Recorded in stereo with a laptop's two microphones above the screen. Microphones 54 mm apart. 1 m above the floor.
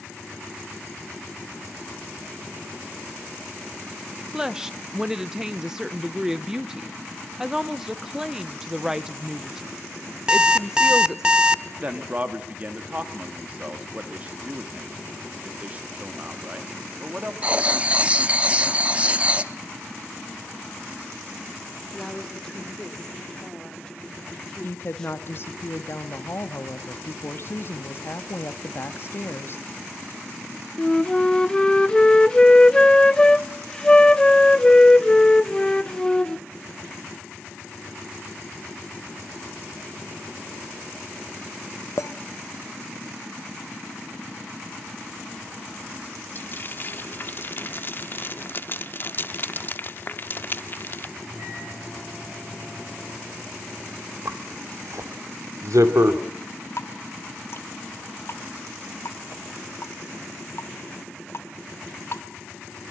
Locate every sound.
4.3 s a woman speaking: 10° right (ahead or behind), 0.6 m
10.3 s an alarm clock: 20° right (ahead or behind), 1.0 m
11.8 s a man speaking: 30° right (ahead or behind), 1.7 m
17.4 s writing: 25° right (ahead or behind), 0.7 m
21.9 s a woman speaking: 10° left (ahead or behind), 2.0 m
24.6 s a woman speaking: 50° left (ahead or behind), 1.8 m
30.8 s a flute: 15° left (ahead or behind), 0.5 m
42.0 s a clink: 75° left (ahead or behind), 0.6 m
46.4 s frying: 40° left (ahead or behind), 1.0 m
51.2 s a microwave: 85° right, 10 m
54.2 s a zipper: 75° right (ahead or behind), 1.7 m
56.8 s dripping: 55° left (ahead or behind), 1.0 m